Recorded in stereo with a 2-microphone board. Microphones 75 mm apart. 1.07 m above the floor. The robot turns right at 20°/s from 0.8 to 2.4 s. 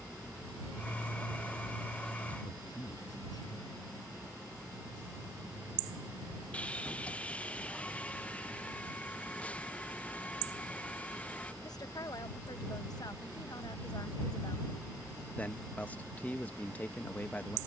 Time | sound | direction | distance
2.4 | a man speaking | 65° left (ahead or behind) | ?
6.5 | sawing | 20° left (ahead or behind) | ?
11.6 | a woman speaking | 65° left (ahead or behind) | ?
15.4 | a man speaking | 20° left (ahead or behind) | ?